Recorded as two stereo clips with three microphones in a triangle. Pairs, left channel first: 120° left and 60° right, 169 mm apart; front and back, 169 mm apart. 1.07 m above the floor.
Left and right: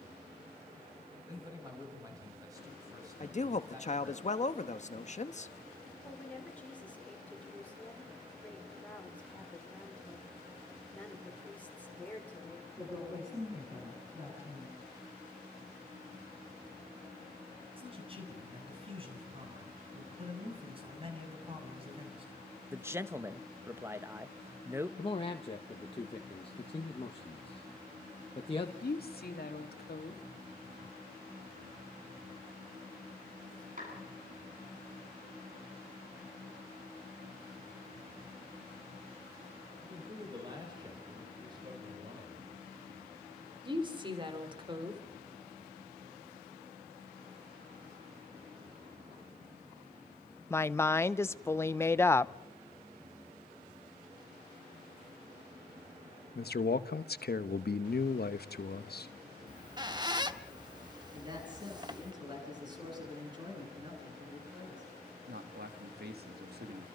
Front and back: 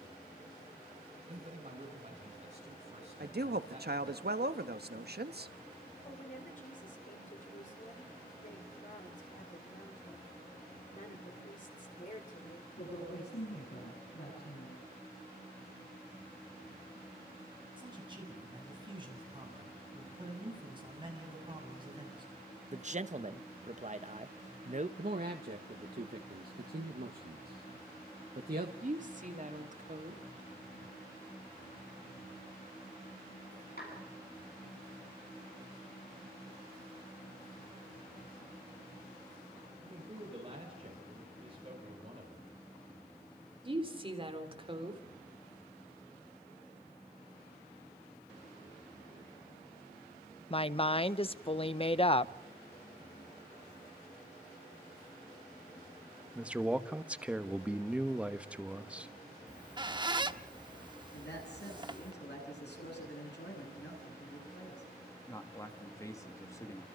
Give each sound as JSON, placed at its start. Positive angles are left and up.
{"t": 1.3, "sound": "a man speaking", "azimuth_deg": -130, "distance_m": 6.5}
{"t": 3.2, "sound": "a man speaking", "azimuth_deg": 165, "distance_m": 1.2}
{"t": 6.0, "sound": "a woman speaking", "azimuth_deg": 40, "distance_m": 4.0}
{"t": 12.8, "sound": "a woman speaking", "azimuth_deg": 15, "distance_m": 9.5}
{"t": 17.8, "sound": "a man speaking", "azimuth_deg": -115, "distance_m": 6.5}
{"t": 22.7, "sound": "a man speaking", "azimuth_deg": -135, "distance_m": 1.0}
{"t": 25.0, "sound": "a man speaking", "azimuth_deg": 170, "distance_m": 1.3}
{"t": 28.8, "sound": "a woman speaking", "azimuth_deg": 140, "distance_m": 2.5}
{"t": 33.8, "sound": "a clap", "azimuth_deg": -25, "distance_m": 9.0}
{"t": 39.8, "sound": "a man speaking", "azimuth_deg": -125, "distance_m": 5.0}
{"t": 43.6, "sound": "a woman speaking", "azimuth_deg": -120, "distance_m": 3.0}
{"t": 50.5, "sound": "a woman speaking", "azimuth_deg": 45, "distance_m": 0.7}
{"t": 56.4, "sound": "a man speaking", "azimuth_deg": 100, "distance_m": 0.9}
{"t": 59.5, "sound": "a squeak", "azimuth_deg": -120, "distance_m": 0.9}
{"t": 61.1, "sound": "a man speaking", "azimuth_deg": 5, "distance_m": 9.5}
{"t": 65.3, "sound": "a man speaking", "azimuth_deg": -70, "distance_m": 1.9}